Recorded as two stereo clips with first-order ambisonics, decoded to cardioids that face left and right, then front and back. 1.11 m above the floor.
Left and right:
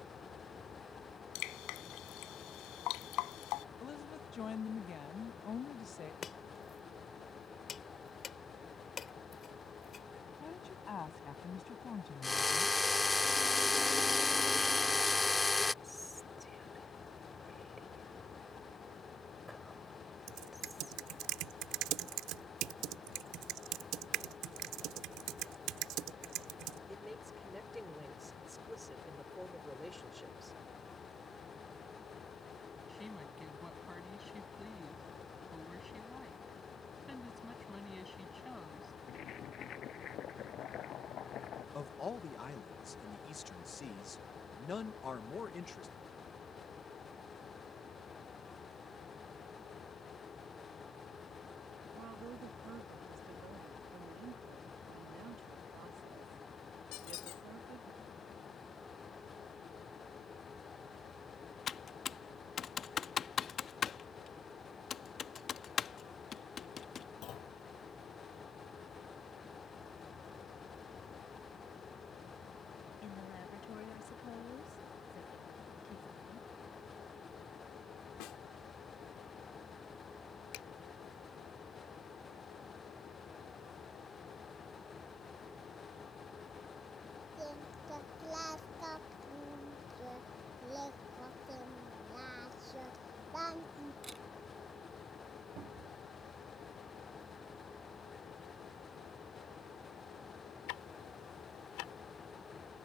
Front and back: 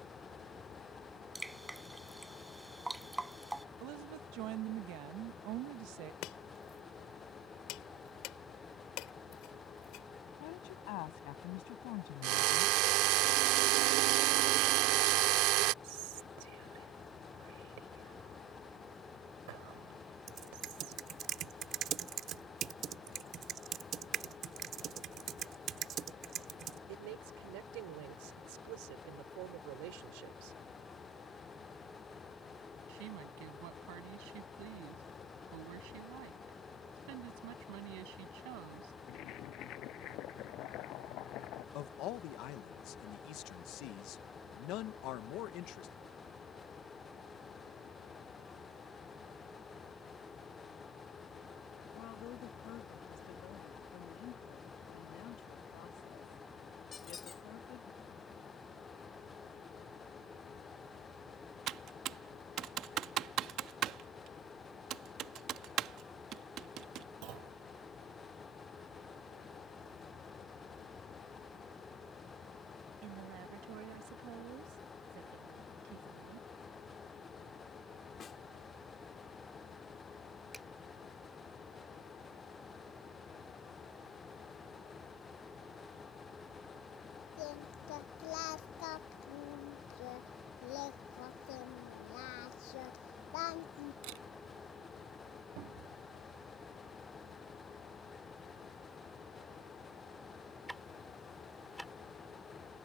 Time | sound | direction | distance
1.4 | dripping | 95° left | ?
3.8 | a woman speaking | 155° left | ?
6.2 | chopping | 25° left | ?
10.4 | a woman speaking | 20° left | ?
12.2 | a drill | 170° left | ?
15.8 | whispering | straight behind | ?
20.3 | typing on a keyboard | 125° right | ?
26.9 | a man speaking | straight behind | ?
32.9 | a woman speaking | 175° left | ?
39.1 | boiling | 35° left | ?
41.7 | a man speaking | 20° left | ?
52.0 | a woman speaking | 40° right | ?
56.9 | a squeak | 65° left | ?
61.7 | typing on a keyboard | 145° left | ?
67.2 | a clunk | 145° left | ?
73.0 | a woman speaking | 145° left | ?
78.2 | a snare drum | 60° left | ?
80.5 | a finger snap | 100° left | ?
87.4 | singing | 10° right | ?
94.0 | a camera shutter | 165° right | ?
95.6 | a cupboard door | 145° right | ?
100.7 | ticking | 90° left | ?